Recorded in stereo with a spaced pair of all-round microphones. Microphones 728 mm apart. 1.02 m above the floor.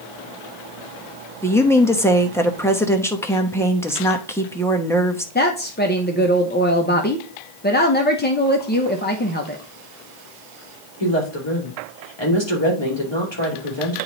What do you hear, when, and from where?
1.4 s a woman speaking: 5° left (ahead or behind), 0.9 m
5.3 s a woman speaking: 15° left (ahead or behind), 0.7 m
11.0 s a woman speaking: 35° left (ahead or behind), 3 m